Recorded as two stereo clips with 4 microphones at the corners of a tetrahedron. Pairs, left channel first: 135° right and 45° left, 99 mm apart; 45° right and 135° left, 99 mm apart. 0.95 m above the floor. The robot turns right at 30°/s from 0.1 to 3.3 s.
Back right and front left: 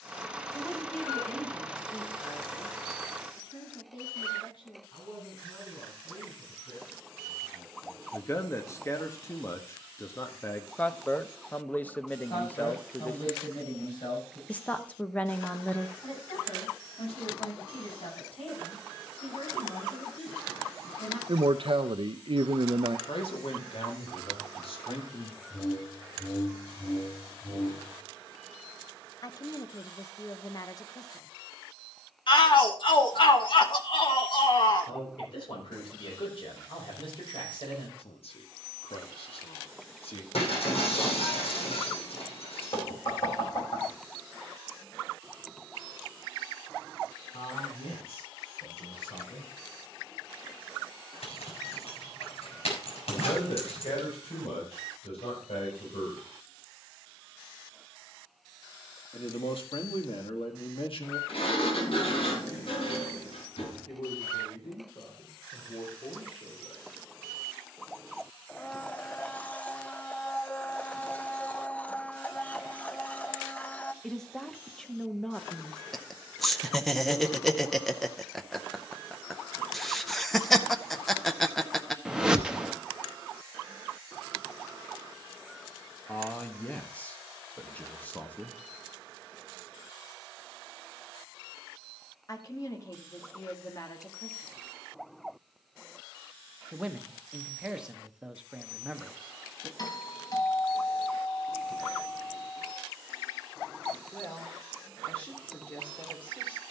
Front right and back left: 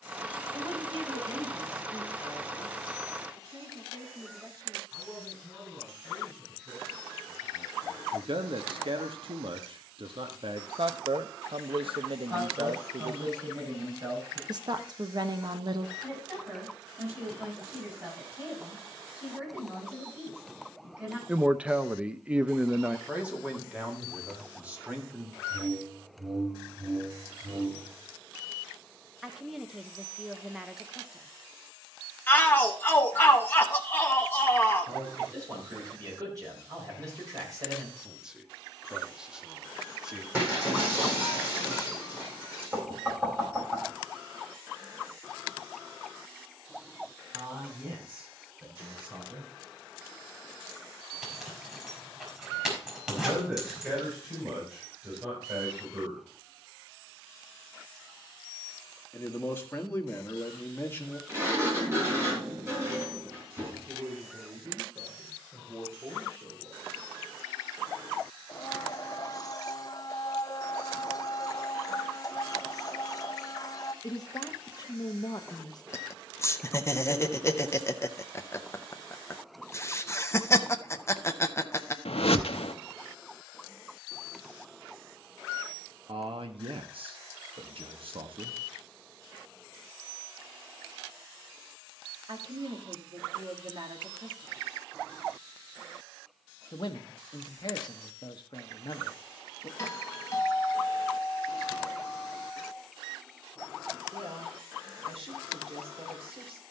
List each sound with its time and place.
0.5 s a woman speaking: 125° left, 4 m; by 2.8 s 170° right, 4 m
3.3 s a woman speaking: 170° right, 2 m
4.9 s a man speaking: 155° right, 7.5 m
8.1 s a man speaking: 165° left, 1.0 m
10.8 s a man speaking: 150° left, 0.7 m
12.3 s a man speaking: straight behind, 5.5 m
14.5 s a woman speaking: 155° left, 1.0 m
16.0 s a woman speaking: 155° right, 7.5 m
21.3 s a man speaking: 60° left, 0.6 m
23.1 s a man speaking: 150° right, 2 m
25.5 s a whoosh: 175° left, 8 m
29.2 s a woman speaking: 140° right, 0.7 m
32.3 s a shout: 110° right, 0.9 m
34.9 s a man speaking: 170° right, 5.5 m
38.0 s a man speaking: 140° right, 1.4 m
40.3 s breaking glass: 150° right, 4.5 m
42.7 s knocking: 160° right, 4.5 m
47.3 s a man speaking: 150° right, 6.5 m
51.2 s a zipper: 140° right, 4 m
53.1 s a man speaking: 155° right, 6 m
59.1 s a man speaking: 110° right, 1.6 m
61.3 s a sliding door: 160° right, 4 m
63.9 s a man speaking: 170° right, 3.5 m
68.5 s a blender: 65° right, 0.5 m
74.0 s a woman speaking: 50° right, 0.9 m
75.9 s laughter: 50° right, 0.6 m
82.0 s a whoosh: 35° right, 0.8 m
86.1 s a man speaking: 150° left, 1.0 m
92.3 s a woman speaking: 170° left, 1.7 m
96.7 s a man speaking: 35° right, 1.0 m
99.8 s a doorbell: 100° right, 2.5 m
104.1 s a woman speaking: 150° left, 3.5 m